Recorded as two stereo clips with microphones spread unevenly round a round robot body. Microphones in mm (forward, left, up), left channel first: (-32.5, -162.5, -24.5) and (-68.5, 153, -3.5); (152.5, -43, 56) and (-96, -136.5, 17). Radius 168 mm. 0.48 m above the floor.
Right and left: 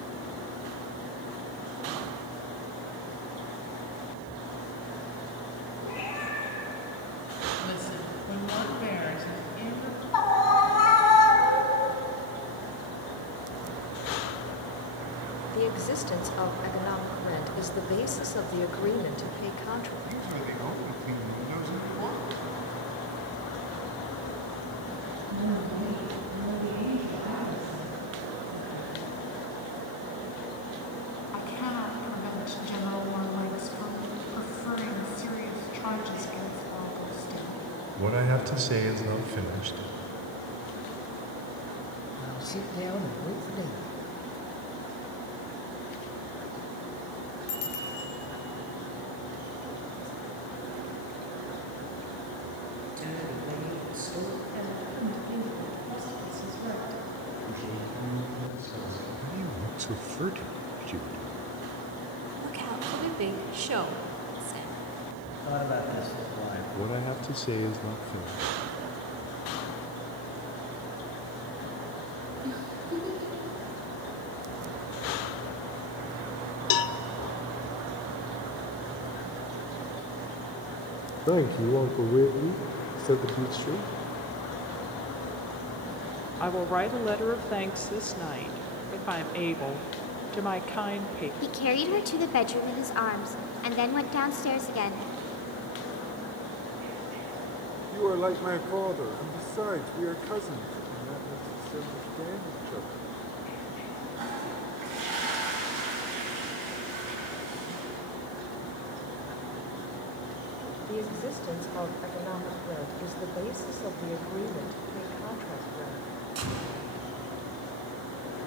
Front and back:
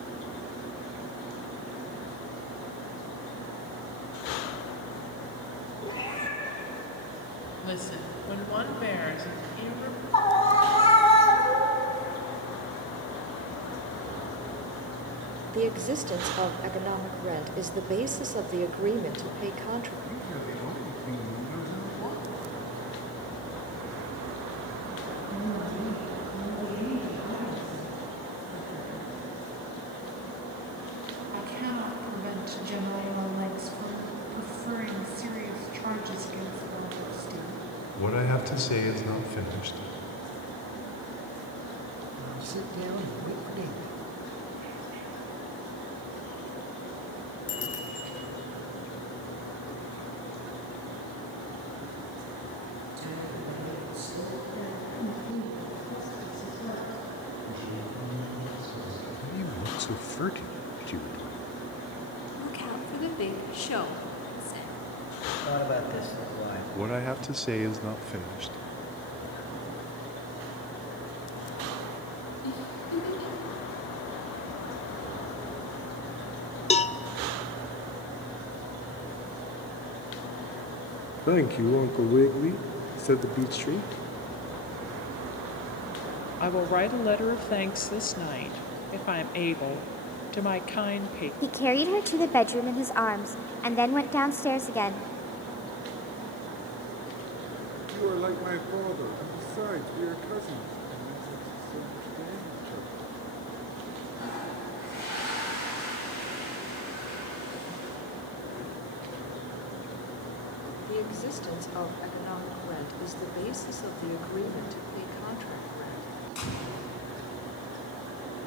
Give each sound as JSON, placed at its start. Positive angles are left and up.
{"t": 5.8, "sound": "a cat meowing", "azimuth_deg": -55, "distance_m": 6.0}
{"t": 7.6, "sound": "a woman speaking", "azimuth_deg": -20, "distance_m": 3.0}
{"t": 10.1, "sound": "a scream", "azimuth_deg": -50, "distance_m": 5.0}
{"t": 15.5, "sound": "a woman speaking", "azimuth_deg": -110, "distance_m": 1.6}
{"t": 20.1, "sound": "a man speaking", "azimuth_deg": 105, "distance_m": 3.5}
{"t": 25.3, "sound": "a woman speaking", "azimuth_deg": 115, "distance_m": 6.5}
{"t": 31.3, "sound": "a woman speaking", "azimuth_deg": -105, "distance_m": 4.5}
{"t": 38.0, "sound": "a man speaking", "azimuth_deg": 45, "distance_m": 2.0}
{"t": 42.2, "sound": "a man speaking", "azimuth_deg": -160, "distance_m": 2.0}
{"t": 47.5, "sound": "a bicycle bell", "azimuth_deg": -10, "distance_m": 5.5}
{"t": 53.0, "sound": "a woman speaking", "azimuth_deg": 160, "distance_m": 6.5}
{"t": 54.5, "sound": "a woman speaking", "azimuth_deg": 100, "distance_m": 8.0}
{"t": 57.5, "sound": "a man speaking", "azimuth_deg": 180, "distance_m": 9.5}
{"t": 59.2, "sound": "a man speaking", "azimuth_deg": 40, "distance_m": 0.8}
{"t": 62.4, "sound": "a woman speaking", "azimuth_deg": 55, "distance_m": 1.5}
{"t": 65.3, "sound": "a man speaking", "azimuth_deg": -25, "distance_m": 3.0}
{"t": 66.7, "sound": "a man speaking", "azimuth_deg": -100, "distance_m": 0.8}
{"t": 72.4, "sound": "a giggle", "azimuth_deg": 15, "distance_m": 3.5}
{"t": 76.7, "sound": "a cowbell", "azimuth_deg": -50, "distance_m": 0.6}
{"t": 81.3, "sound": "a man speaking", "azimuth_deg": -20, "distance_m": 1.1}
{"t": 86.4, "sound": "a woman speaking", "azimuth_deg": -10, "distance_m": 0.8}
{"t": 91.4, "sound": "a woman speaking", "azimuth_deg": -65, "distance_m": 0.9}
{"t": 97.9, "sound": "a man speaking", "azimuth_deg": 180, "distance_m": 1.3}
{"t": 104.2, "sound": "a toilet flushing", "azimuth_deg": 120, "distance_m": 8.0}
{"t": 110.8, "sound": "a woman speaking", "azimuth_deg": 0, "distance_m": 1.9}
{"t": 116.3, "sound": "a gunshot", "azimuth_deg": 60, "distance_m": 4.0}